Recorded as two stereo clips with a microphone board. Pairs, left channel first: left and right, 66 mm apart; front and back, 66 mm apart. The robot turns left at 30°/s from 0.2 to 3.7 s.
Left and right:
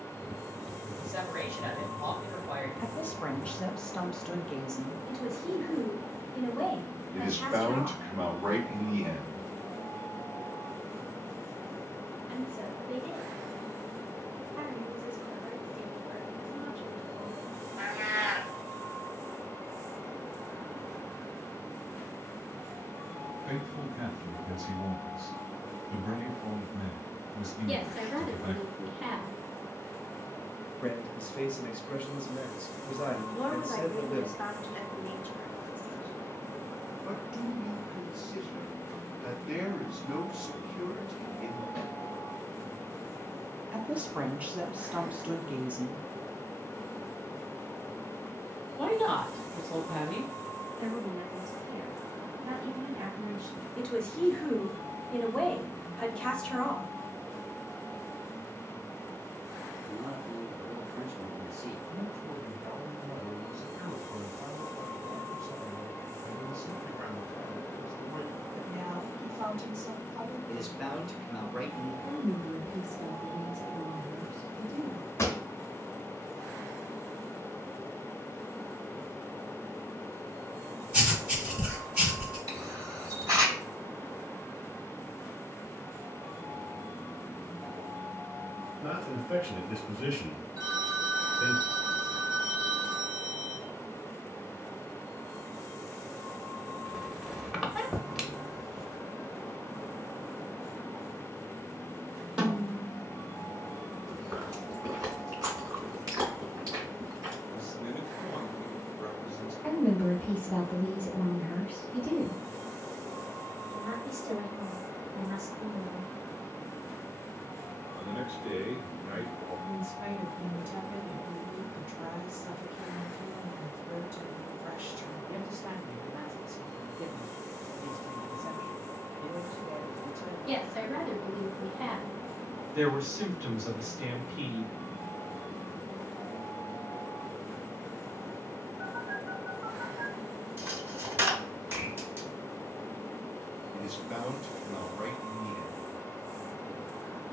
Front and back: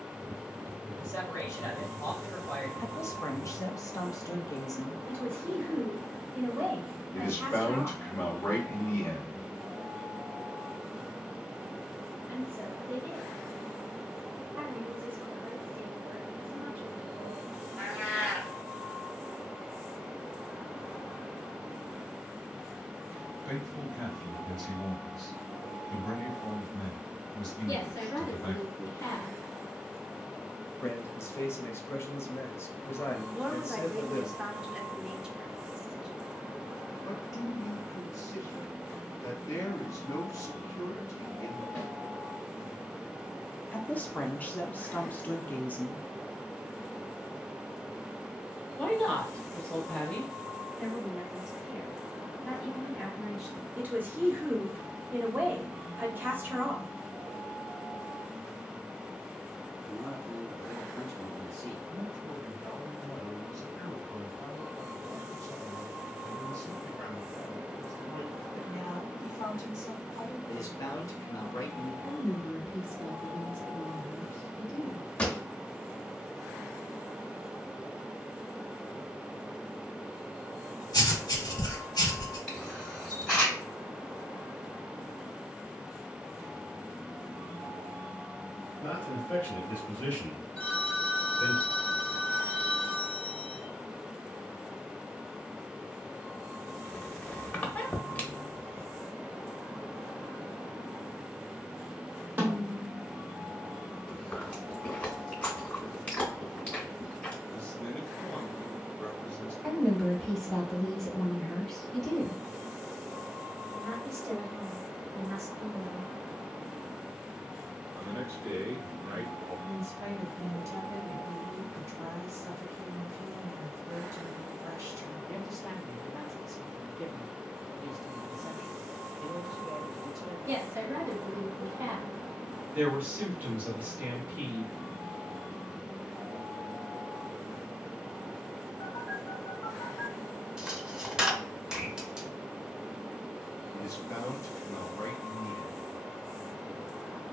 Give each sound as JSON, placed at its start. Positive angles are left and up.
{"t": 1.0, "sound": "a man speaking", "azimuth_deg": -10, "distance_m": 1.4}
{"t": 2.8, "sound": "a woman speaking", "azimuth_deg": 40, "distance_m": 0.6}
{"t": 5.1, "sound": "a woman speaking", "azimuth_deg": 175, "distance_m": 0.8}
{"t": 7.1, "sound": "a man speaking", "azimuth_deg": -45, "distance_m": 1.2}
{"t": 12.3, "sound": "a woman speaking", "azimuth_deg": -140, "distance_m": 0.9}
{"t": 17.8, "sound": "a cat meowing", "azimuth_deg": -115, "distance_m": 1.1}
{"t": 23.4, "sound": "a man speaking", "azimuth_deg": -75, "distance_m": 1.8}
{"t": 27.7, "sound": "a woman speaking", "azimuth_deg": -10, "distance_m": 1.5}
{"t": 30.8, "sound": "a man speaking", "azimuth_deg": 30, "distance_m": 0.5}
{"t": 33.3, "sound": "a woman speaking", "azimuth_deg": 110, "distance_m": 0.5}
{"t": 37.0, "sound": "a man speaking", "azimuth_deg": -15, "distance_m": 1.4}
{"t": 41.8, "sound": "a snare drum", "azimuth_deg": -55, "distance_m": 1.5}
{"t": 43.7, "sound": "a woman speaking", "azimuth_deg": -40, "distance_m": 0.6}
{"t": 48.8, "sound": "a woman speaking", "azimuth_deg": 40, "distance_m": 0.9}
{"t": 50.8, "sound": "a woman speaking", "azimuth_deg": -90, "distance_m": 1.5}
{"t": 53.8, "sound": "a woman speaking", "azimuth_deg": 150, "distance_m": 0.6}
{"t": 59.8, "sound": "a man speaking", "azimuth_deg": -75, "distance_m": 1.3}
{"t": 61.9, "sound": "a man speaking", "azimuth_deg": -75, "distance_m": 1.8}
{"t": 68.5, "sound": "a woman speaking", "azimuth_deg": -45, "distance_m": 1.4}
{"t": 70.5, "sound": "a man speaking", "azimuth_deg": -5, "distance_m": 1.1}
{"t": 72.0, "sound": "a woman speaking", "azimuth_deg": -55, "distance_m": 1.8}
{"t": 75.2, "sound": "a pop", "azimuth_deg": 65, "distance_m": 0.5}
{"t": 80.9, "sound": "writing", "azimuth_deg": -20, "distance_m": 1.2}
{"t": 82.5, "sound": "a camera shutter", "azimuth_deg": -80, "distance_m": 1.6}
{"t": 88.8, "sound": "a man speaking", "azimuth_deg": -70, "distance_m": 1.9}
{"t": 90.6, "sound": "a phone ringing", "azimuth_deg": -70, "distance_m": 0.8}
{"t": 96.8, "sound": "a squeak", "azimuth_deg": -15, "distance_m": 0.6}
{"t": 102.4, "sound": "a snare drum", "azimuth_deg": -145, "distance_m": 0.9}
{"t": 104.1, "sound": "chewing", "azimuth_deg": -65, "distance_m": 1.7}
{"t": 107.5, "sound": "a man speaking", "azimuth_deg": 55, "distance_m": 0.7}
{"t": 109.6, "sound": "a woman speaking", "azimuth_deg": 80, "distance_m": 0.9}
{"t": 113.7, "sound": "a woman speaking", "azimuth_deg": -80, "distance_m": 1.7}
{"t": 117.9, "sound": "a man speaking", "azimuth_deg": -140, "distance_m": 1.0}
{"t": 119.7, "sound": "a woman speaking", "azimuth_deg": -140, "distance_m": 1.3}
{"t": 125.3, "sound": "a man speaking", "azimuth_deg": -90, "distance_m": 0.9}
{"t": 130.5, "sound": "a woman speaking", "azimuth_deg": -175, "distance_m": 0.9}
{"t": 132.7, "sound": "a man speaking", "azimuth_deg": -120, "distance_m": 1.0}
{"t": 138.8, "sound": "a phone buzzing", "azimuth_deg": -35, "distance_m": 1.0}
{"t": 140.6, "sound": "a dropped coin", "azimuth_deg": -110, "distance_m": 0.6}
{"t": 143.7, "sound": "a man speaking", "azimuth_deg": -10, "distance_m": 1.2}